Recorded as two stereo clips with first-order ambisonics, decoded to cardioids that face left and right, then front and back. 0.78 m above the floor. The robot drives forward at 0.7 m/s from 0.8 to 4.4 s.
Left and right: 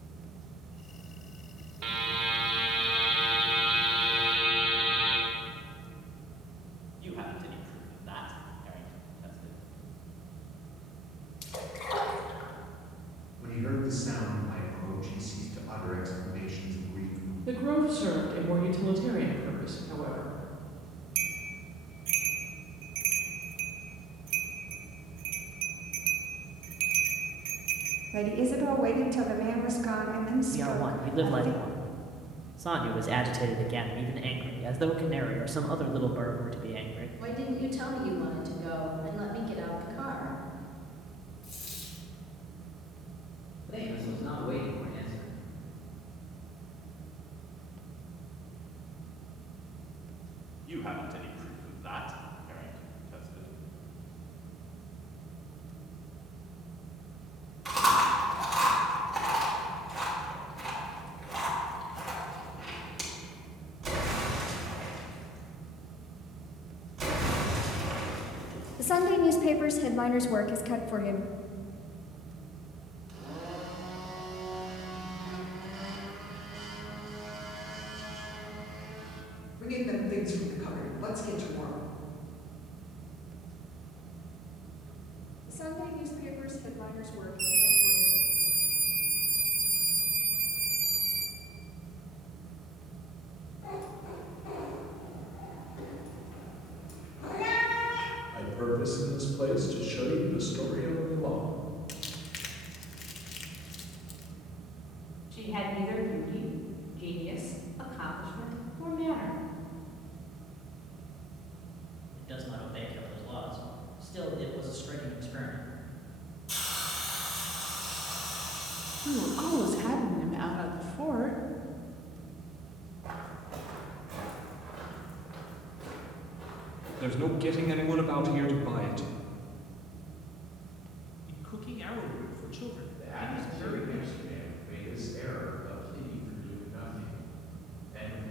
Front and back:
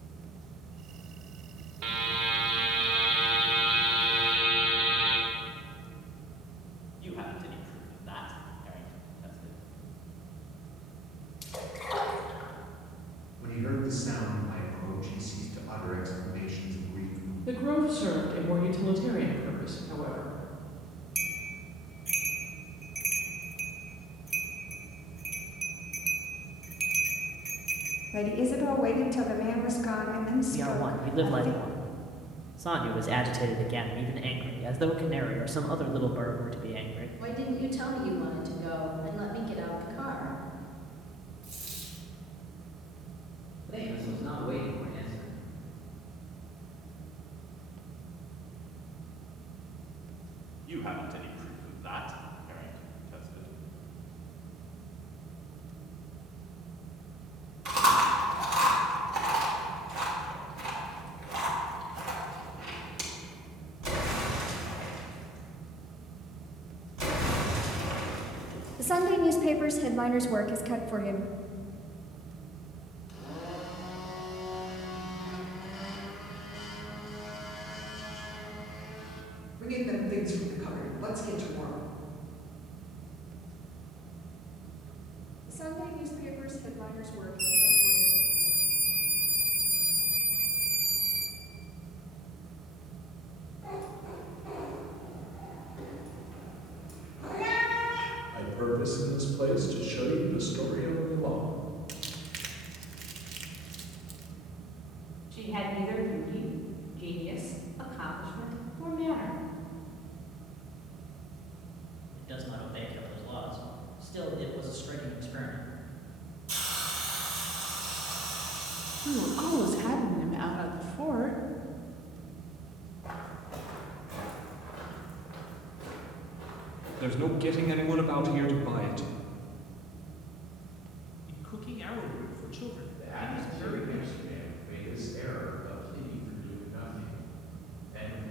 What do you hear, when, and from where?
1.8 s a buzzer: 140° right, 0.9 m; by 5.2 s 165° right, 2.5 m
7.0 s a man speaking: 80° right, 1.4 m
11.4 s a splash: 75° left, 1.5 m
13.4 s a man speaking: 175° left, 3 m
17.5 s a woman speaking: 130° right, 1.3 m
21.1 s a bell: 100° right, 0.5 m
28.1 s a woman speaking: 60° right, 1.0 m
30.5 s a man speaking: 130° right, 0.5 m
37.2 s a woman speaking: 135° right, 1.7 m
41.4 s a dropped coin: 155° left, 1.8 m
43.7 s a man speaking: 140° left, 1.6 m
50.7 s a man speaking: 160° right, 1.0 m
57.6 s chewing: 170° right, 1.3 m
63.8 s an explosion: 150° right, 2.5 m
68.8 s a woman speaking: 110° left, 0.5 m
73.1 s a blender: 70° right, 1.2 m
79.6 s a woman speaking: 135° left, 2.5 m
85.5 s a woman speaking: 120° left, 1.9 m
87.4 s a scream: 140° right, 1.3 m
93.6 s a cat meowing: 120° left, 2.5 m
98.3 s a man speaking: 170° left, 2 m
101.9 s crumpling: 145° left, 0.6 m
105.3 s a woman speaking: 145° left, 3 m
112.2 s a man speaking: 165° right, 1.8 m
116.5 s a hiss: 170° left, 1.5 m
119.0 s a woman speaking: 160° right, 0.6 m
123.0 s footsteps: 105° right, 1.5 m; by 128.0 s 170° right, 4.5 m
127.0 s a man speaking: 165° right, 0.9 m
131.3 s a man speaking: 45° left, 0.7 m
133.0 s a man speaking: 160° right, 2.5 m